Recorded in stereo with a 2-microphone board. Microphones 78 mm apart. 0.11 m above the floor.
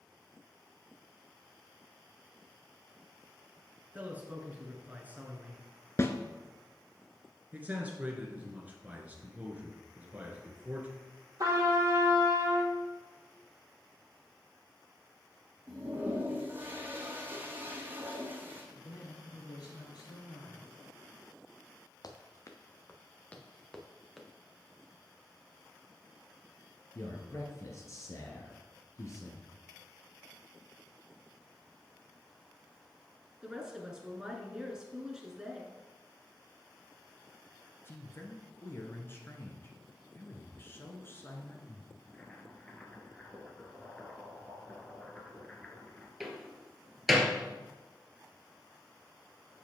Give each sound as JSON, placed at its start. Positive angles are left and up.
{"t": 3.9, "sound": "a man speaking", "side_deg": -20, "distance_m": 1.5}
{"t": 6.0, "sound": "a snare drum", "side_deg": 35, "distance_m": 0.7}
{"t": 7.5, "sound": "a man speaking", "side_deg": -20, "distance_m": 1.7}
{"t": 11.4, "sound": "a trumpet", "side_deg": -50, "distance_m": 2.0}
{"t": 15.7, "sound": "a toilet flushing", "side_deg": -25, "distance_m": 1.7}
{"t": 18.7, "sound": "a woman speaking", "side_deg": 60, "distance_m": 2.5}
{"t": 22.0, "sound": "running footsteps", "side_deg": 50, "distance_m": 1.2}
{"t": 26.9, "sound": "a man speaking", "side_deg": 40, "distance_m": 1.5}
{"t": 33.4, "sound": "a woman speaking", "side_deg": -10, "distance_m": 1.5}
{"t": 37.9, "sound": "a man speaking", "side_deg": 30, "distance_m": 1.2}
{"t": 42.1, "sound": "boiling", "side_deg": 15, "distance_m": 1.4}
{"t": 46.2, "sound": "a door slam", "side_deg": 0, "distance_m": 1.4}